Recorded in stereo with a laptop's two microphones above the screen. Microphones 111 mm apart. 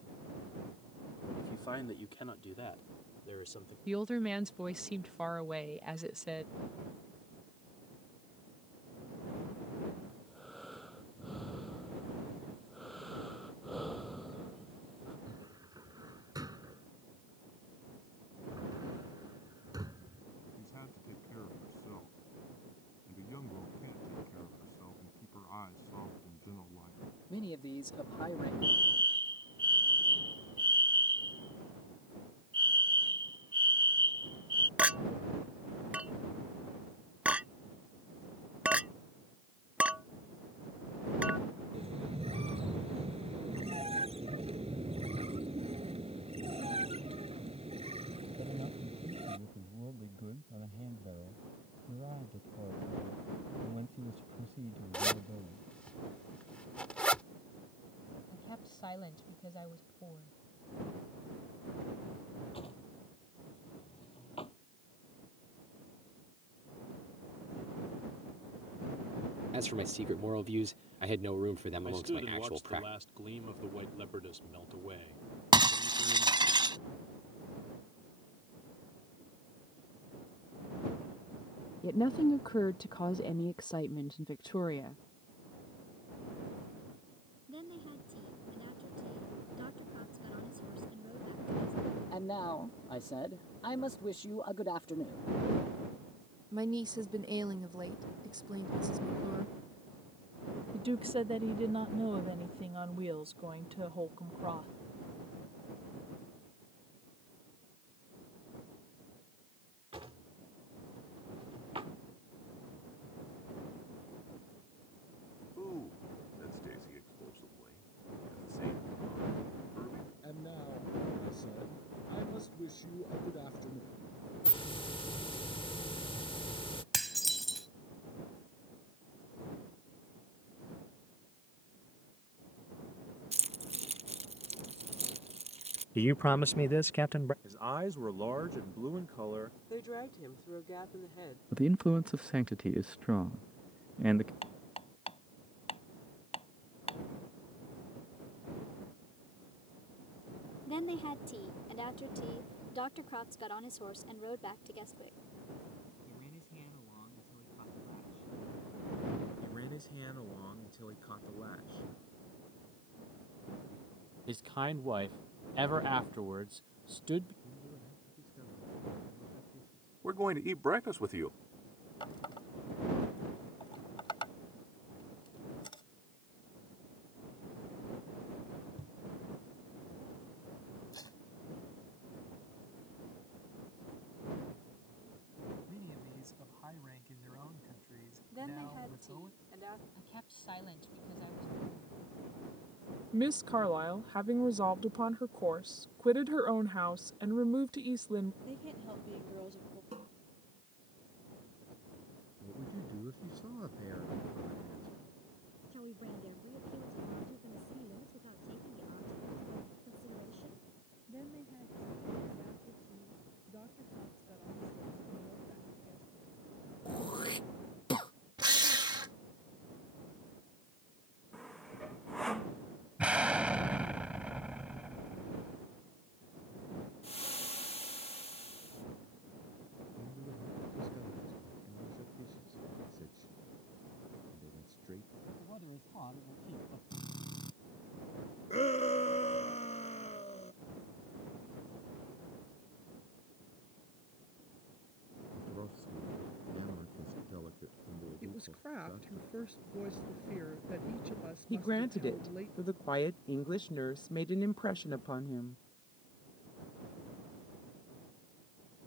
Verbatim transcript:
If you find that you cannot do that, there is something... The older man's voice seemed far away as it said, He's had to take care of herself, and a young girl can't take care of herself and keep her eyes soft and gentle like. Many of these of high rank... arrived at Port, and whence he was to proceed to his own abode. I kept silent because I was poor. As for my secret moral views, I had no room for them amongst my actual practice. I stood and watched the last gleam of the white leopardess melt away. Yet nothing occurred to cause any excitement in Victoria. Then they had tea, and after tea, Doctor Potts got on his horse and rode back to his home. And now, I said, I must wish you a good afternoon. My niece has been ailing of late, explained Missus McClure. The Duke said that he did not know of anything on wheels going to Holcombe Croft. Wish you a good afternoon. Do you promise me this, Captain Bra- His eyes were large and blue in color. They dragged him through a gap in the head. But the influence of sanctity is strong, and the... Then they had tea, and after tea, Doctor Crofts got on his horse and rode back to Guestwick. He ran his hand along until he caught the latch. He ran his hand along until he caught the latch. His kind wife, ever afterwards, stood... We're going to eat breakfast with you. Then now, they had tea, and after I kept silent because I was poor. Miss Carlyle, having resolved upon her course, quitted her own house and removed to East Lynne. They can't help being girls of hope. What would you do if you saw a pair? Shall we brand every appeal to argue from the city limits without taking the object into consideration? Then they had tea, and after tea, Doctor Cox got on his horse and rode back to Guestwick. The weather is hot, it will keep the... It was Kraft who first voiced the fear that each of us He granted it, for the quiet English nurse made an impression upon him.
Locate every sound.
1.4 s a man speaking: 35° left (ahead or behind); by 3.8 s 80° left
3.9 s a woman speaking: 5° right (ahead or behind)
10.1 s breathing: centre (ahead or behind)
15.3 s a cupboard door: 35° right (ahead or behind)
20.6 s a man speaking: 30° left (ahead or behind)
27.3 s a man speaking: 45° left (ahead or behind)
28.6 s a fire alarm: 45° right (ahead or behind)
34.8 s a clink: 10° right (ahead or behind)
41.7 s a squeak: 70° right (ahead or behind)
48.4 s a man speaking: 80° right
54.9 s a zipper: 10° left (ahead or behind)
58.3 s a woman speaking: 40° left (ahead or behind)
62.5 s a drawer: 60° left (ahead or behind)
69.5 s a man speaking: 80° right
71.8 s a man speaking: 70° right (ahead or behind)
75.5 s breaking glass: 45° right (ahead or behind)
81.8 s a woman speaking: 40° left (ahead or behind)
87.5 s a woman speaking: 50° right (ahead or behind)
92.1 s a man speaking: 50° left (ahead or behind)
96.5 s a woman speaking: 40° right (ahead or behind)
100.7 s a woman speaking: 60° right (ahead or behind)
109.9 s a drawer: 55° right (ahead or behind)
115.5 s a man speaking: 30° left (ahead or behind)
120.2 s a man speaking: 40° left (ahead or behind)
124.4 s a hiss: 50° left (ahead or behind)
126.9 s dishes clattering: centre (ahead or behind)
133.3 s keys jangling: 75° right (ahead or behind)
135.9 s a man speaking: 20° left (ahead or behind)
137.4 s a man speaking: 30° right (ahead or behind)
139.7 s a woman speaking: 40° left (ahead or behind)
141.5 s a man speaking: 10° right (ahead or behind)
144.4 s hammering: 65° left (ahead or behind)
150.7 s a woman speaking: 55° left (ahead or behind)
156.1 s a man speaking: 85° left
159.4 s a man speaking: 40° left (ahead or behind)
164.3 s a man speaking: 45° right (ahead or behind)
167.4 s a man speaking: 35° right (ahead or behind)
170.0 s a man speaking: 25° right (ahead or behind)
172.0 s a running tap: 45° left (ahead or behind)
178.8 s a thud: 85° right
180.9 s tape being pulled: 35° left (ahead or behind)
185.7 s a man speaking: 25° right (ahead or behind)
188.3 s a woman speaking: 40° right (ahead or behind)
189.9 s a woman speaking: 50° left (ahead or behind)
193.1 s a woman speaking: 40° right (ahead or behind)
198.4 s a woman speaking: 60° right (ahead or behind)
199.9 s a cupboard door: 85° right
202.4 s a man speaking: 35° right (ahead or behind)
205.7 s a woman speaking: 80° right
211.1 s a woman speaking: 20° right (ahead or behind)
216.8 s throat clearing: 45° left (ahead or behind)
218.4 s a drill: 40° right (ahead or behind)
221.3 s sawing: 5° left (ahead or behind)
223.0 s an explosion: 10° right (ahead or behind)
227.0 s frying: 65° left (ahead or behind)
230.0 s a man speaking: 35° right (ahead or behind)
235.3 s a man speaking: 75° left (ahead or behind)
236.9 s a drill: 45° left (ahead or behind)
238.5 s a shout: 85° left
245.4 s a man speaking: 65° right (ahead or behind)
248.2 s a woman speaking: 10° right (ahead or behind)
251.5 s a woman speaking: 45° left (ahead or behind)